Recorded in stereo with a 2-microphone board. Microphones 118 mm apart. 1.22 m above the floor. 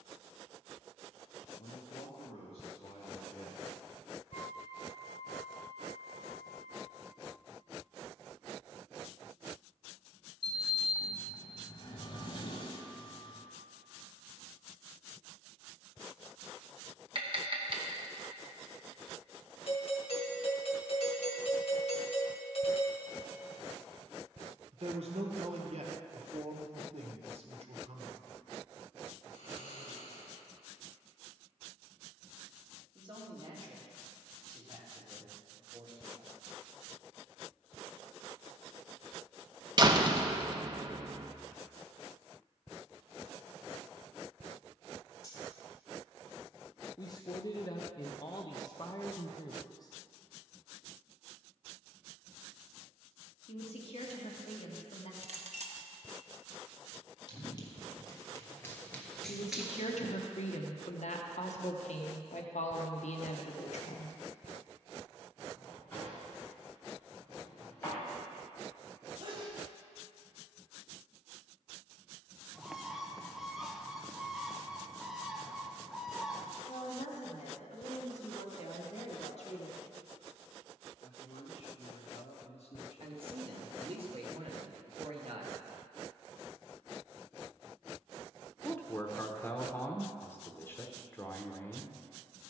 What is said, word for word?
There is no knowing yet the form of things which will come. It's only natural to have to do before we sported it up in all these fires and hills. You would secure to her freedom from that. You would secure to her freedom from that possible pain by following the inevitable train. Well, I must admit, the women who work there are very well treated. I would see them, at least wait one of them, before he died. What work art thou upon? Asked the bishop, drawing rein.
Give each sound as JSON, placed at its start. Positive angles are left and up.
{"t": 1.6, "sound": "a man speaking", "side_deg": 60, "distance_m": 1.0}
{"t": 4.3, "sound": "a flute", "side_deg": 65, "distance_m": 3.0}
{"t": 10.4, "sound": "a sliding door", "side_deg": 45, "distance_m": 1.3}
{"t": 17.1, "sound": "tapping", "side_deg": -45, "distance_m": 1.0}
{"t": 19.7, "sound": "a doorbell", "side_deg": 55, "distance_m": 1.6}
{"t": 24.7, "sound": "a man speaking", "side_deg": -60, "distance_m": 1.3}
{"t": 29.3, "sound": "snoring", "side_deg": 80, "distance_m": 2.0}
{"t": 33.0, "sound": "a man speaking", "side_deg": -40, "distance_m": 1.8}
{"t": 39.8, "sound": "a door slam", "side_deg": -35, "distance_m": 0.6}
{"t": 45.2, "sound": "cutlery clinking", "side_deg": 30, "distance_m": 2.5}
{"t": 47.0, "sound": "a man speaking", "side_deg": 35, "distance_m": 0.6}
{"t": 53.5, "sound": "a woman speaking", "side_deg": 60, "distance_m": 1.8}
{"t": 55.2, "sound": "a clink", "side_deg": -70, "distance_m": 0.9}
{"t": 57.3, "sound": "running footsteps", "side_deg": 35, "distance_m": 1.7}
{"t": 59.3, "sound": "a woman speaking", "side_deg": 75, "distance_m": 0.9}
{"t": 65.6, "sound": "a drawer", "side_deg": 20, "distance_m": 3.5}
{"t": 69.2, "sound": "a sneeze", "side_deg": -40, "distance_m": 1.7}
{"t": 72.5, "sound": "a bird", "side_deg": -5, "distance_m": 0.6}
{"t": 76.7, "sound": "a woman speaking", "side_deg": 70, "distance_m": 1.9}
{"t": 81.0, "sound": "a man speaking", "side_deg": 60, "distance_m": 1.6}
{"t": 83.0, "sound": "a man speaking", "side_deg": -50, "distance_m": 1.5}
{"t": 88.6, "sound": "a man speaking", "side_deg": 20, "distance_m": 0.7}